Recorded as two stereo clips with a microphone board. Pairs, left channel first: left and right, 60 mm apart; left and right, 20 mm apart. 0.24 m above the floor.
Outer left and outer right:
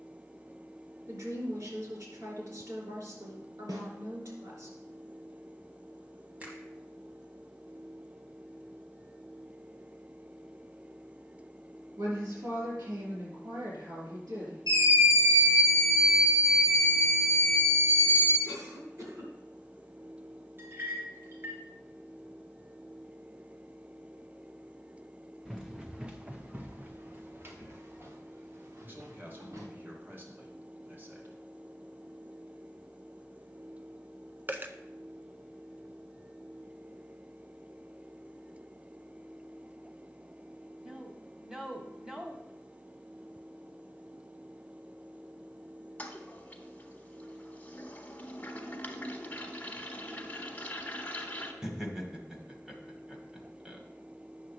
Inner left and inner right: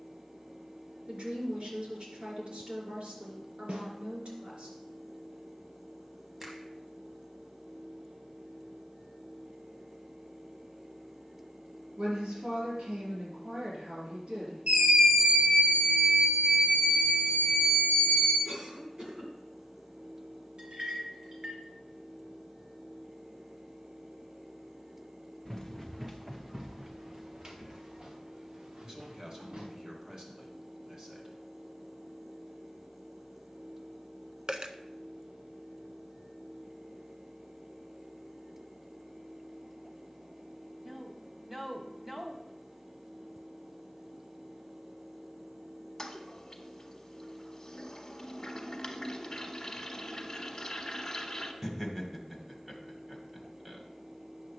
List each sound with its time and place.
1.1 s a woman speaking: 65° right (ahead or behind), 3.5 m
3.7 s a snare drum: 80° right, 2.5 m
6.4 s a finger snap: 25° right (ahead or behind), 1.6 m
12.0 s a woman speaking: 75° right (ahead or behind), 4.5 m
14.7 s a scream: 75° right (ahead or behind), 4.5 m
18.4 s a cough: 55° right (ahead or behind), 2.5 m
20.6 s a clink: 40° right (ahead or behind), 1.8 m
25.4 s running footsteps: centre (ahead or behind), 1.0 m; by 29.7 s 55° right (ahead or behind), 2.5 m
28.8 s a man speaking: 35° right (ahead or behind), 2.5 m
34.5 s a dropped coin: 35° right (ahead or behind), 0.5 m
40.8 s a woman speaking: 15° right (ahead or behind), 1.3 m
46.0 s a toilet flushing: 25° left (ahead or behind), 1.0 m
51.6 s laughter: 10° right (ahead or behind), 1.6 m